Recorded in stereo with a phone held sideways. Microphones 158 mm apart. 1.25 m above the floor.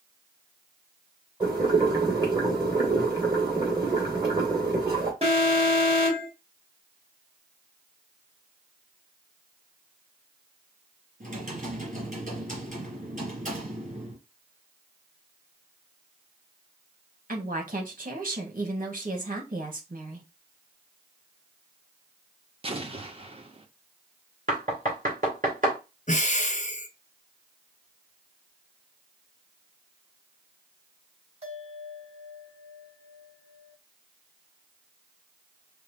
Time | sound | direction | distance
1.4 | boiling | 30° right (ahead or behind) | 2.5 m
5.2 | an alarm | 40° right (ahead or behind) | 2 m
11.2 | typing on a keyboard | 50° right (ahead or behind) | 3 m
17.3 | a woman speaking | 55° right (ahead or behind) | 1.5 m
22.6 | an explosion | 35° right (ahead or behind) | 0.8 m
24.5 | knocking | 55° right (ahead or behind) | 2.5 m
26.1 | breathing | 50° left (ahead or behind) | 0.7 m
31.4 | a bell | 40° right (ahead or behind) | 2.5 m